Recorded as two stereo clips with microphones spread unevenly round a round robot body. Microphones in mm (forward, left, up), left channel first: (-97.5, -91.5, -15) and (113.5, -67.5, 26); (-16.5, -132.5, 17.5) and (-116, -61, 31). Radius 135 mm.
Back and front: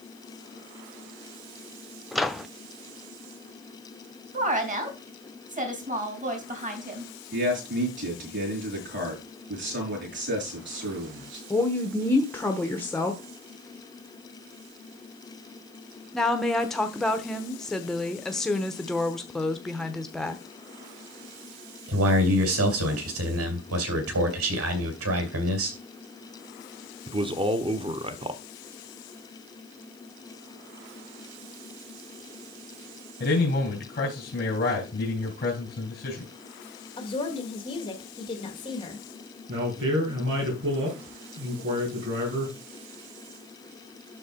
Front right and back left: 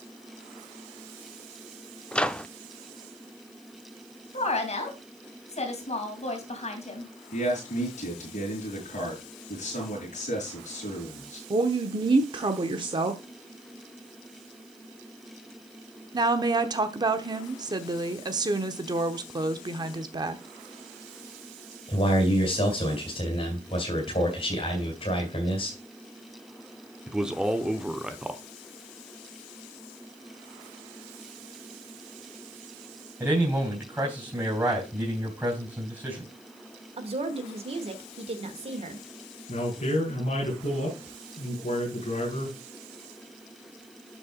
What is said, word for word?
Coronel, said a small voice behind him. He asked Mitya to get into the cart with somewhat excessive surliness. Oh, you need trouble yourself. Now may I talk about him, said Lily, as soon as the door was closed behind his back. And why are you yourself so interested in them? Was her retort as she eyed me with dry grimness. It was all over, I thought. At any moment, a crisis may arrive, needing your presence and decision. Absorbed in his music, he did not see her. Now here, am I to pull up? Inquired the driver.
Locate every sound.
2.1 s a microwave: 100° right, 0.7 m
4.3 s a woman speaking: 45° right, 3 m
7.3 s a man speaking: 20° right, 6 m
11.5 s a woman speaking: 130° left, 0.9 m
16.1 s a woman speaking: 120° left, 0.9 m
21.9 s a man speaking: 10° left, 3 m
27.1 s a man speaking: 55° left, 0.7 m
33.2 s a man speaking: 145° right, 3.5 m
37.0 s a woman speaking: 140° left, 1.5 m
39.5 s a man speaking: 20° right, 4 m